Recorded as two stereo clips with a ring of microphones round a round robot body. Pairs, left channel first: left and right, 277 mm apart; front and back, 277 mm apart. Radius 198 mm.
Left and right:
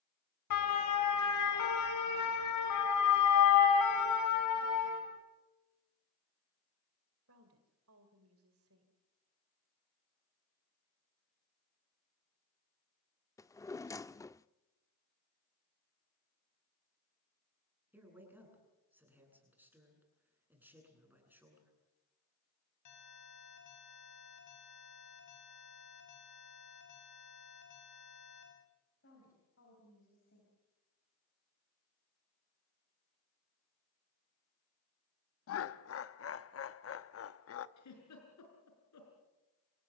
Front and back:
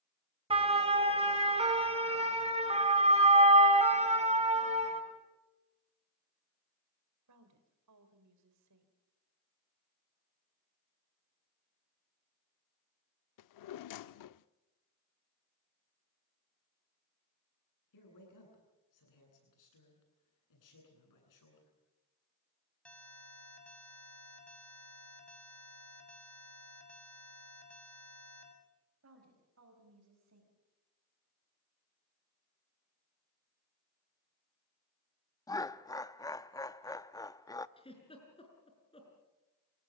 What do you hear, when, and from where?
0.5 s a siren: 110° left, 2.5 m; by 5.0 s 115° left, 4.5 m
7.3 s a woman speaking: 140° right, 2.5 m
13.4 s a drawer: 10° left, 0.6 m
17.9 s a man speaking: 5° right, 9.5 m
22.9 s an alarm: 85° left, 8 m
29.0 s a woman speaking: 150° left, 5 m
35.5 s laughter: 75° left, 0.9 m
37.8 s a giggle: 70° left, 6 m